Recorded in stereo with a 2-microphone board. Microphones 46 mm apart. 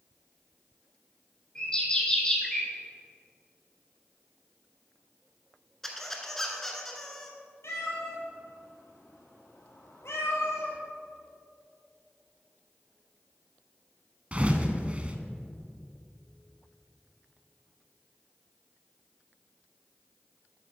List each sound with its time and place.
1.6 s a bird: 15° left (ahead or behind), 1.3 m
5.8 s a squeak: 5° left (ahead or behind), 1.0 m
7.6 s a cat meowing: 75° left (ahead or behind), 1.6 m
14.3 s a thud: 30° right (ahead or behind), 0.6 m